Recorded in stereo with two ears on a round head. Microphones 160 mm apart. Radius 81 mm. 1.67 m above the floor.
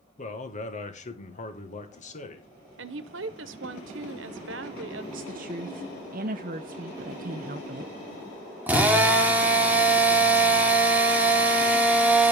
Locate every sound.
0.2 s a man speaking: 45° left (ahead or behind), 2 m
2.8 s a woman speaking: 70° right (ahead or behind), 1.2 m
5.1 s a woman speaking: 50° right (ahead or behind), 0.8 m
8.7 s a drill: 10° right (ahead or behind), 2 m